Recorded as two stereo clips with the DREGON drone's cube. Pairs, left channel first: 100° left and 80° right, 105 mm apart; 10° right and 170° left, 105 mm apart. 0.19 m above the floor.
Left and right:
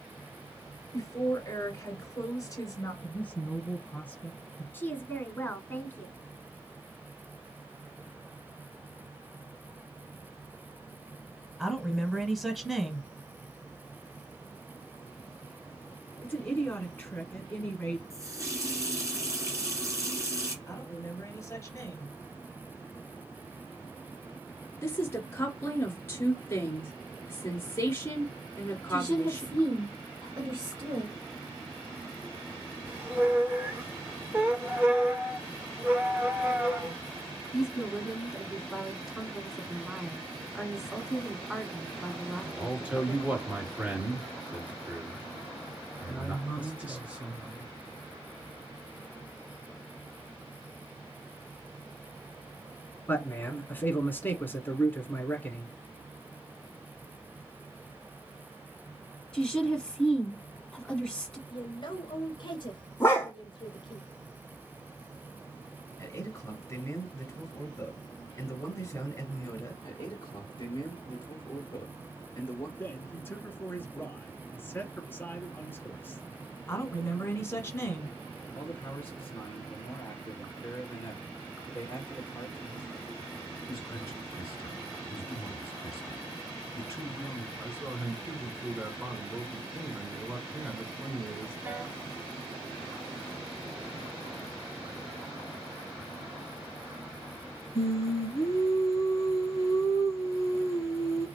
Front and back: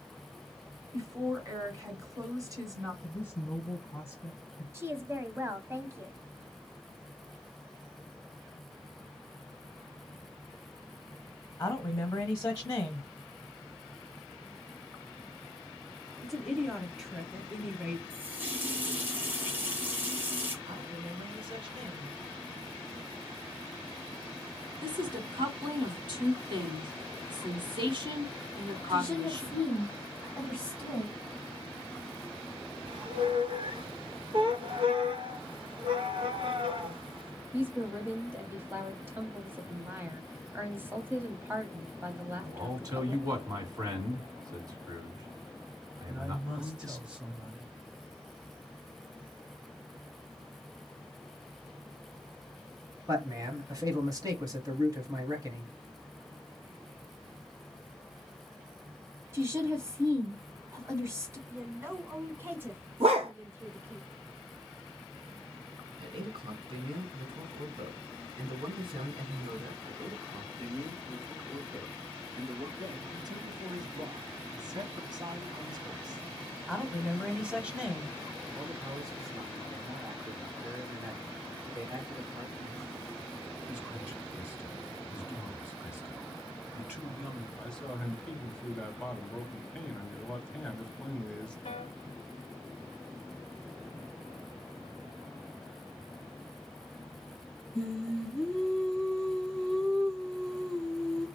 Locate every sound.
0.9 s a woman speaking: 135° left, 2 m
3.0 s a woman speaking: 45° left, 1.1 m
4.7 s a woman speaking: 140° left, 1.1 m
11.6 s a man speaking: straight ahead, 1.0 m
16.2 s a woman speaking: 85° left, 1.0 m
18.1 s a running tap: 125° right, 1.3 m
20.6 s a man speaking: 155° left, 2.5 m
24.8 s a woman speaking: 160° left, 2.5 m
28.9 s a woman speaking: 90° right, 1.5 m
32.9 s a squeak: 150° right, 1.7 m
37.5 s a woman speaking: 160° right, 1.0 m
42.4 s a man speaking: 150° right, 2 m
46.1 s a man speaking: 125° right, 1.1 m
53.1 s a man speaking: 155° left, 1.3 m
59.3 s a woman speaking: 175° left, 1.4 m
61.5 s a woman speaking: 110° left, 1.6 m
63.0 s a dog barking: 165° left, 1.9 m
66.0 s a man speaking: 160° left, 2.5 m
69.8 s a man speaking: 140° left, 1.9 m
72.8 s a man speaking: 160° left, 1.6 m
76.7 s a man speaking: 105° left, 1.4 m
78.5 s a man speaking: 150° left, 1.7 m
83.7 s a man speaking: 100° left, 1.8 m
87.5 s a man speaking: 80° right, 1.0 m
91.7 s a piano: 15° right, 0.7 m
97.8 s singing: 80° left, 1.6 m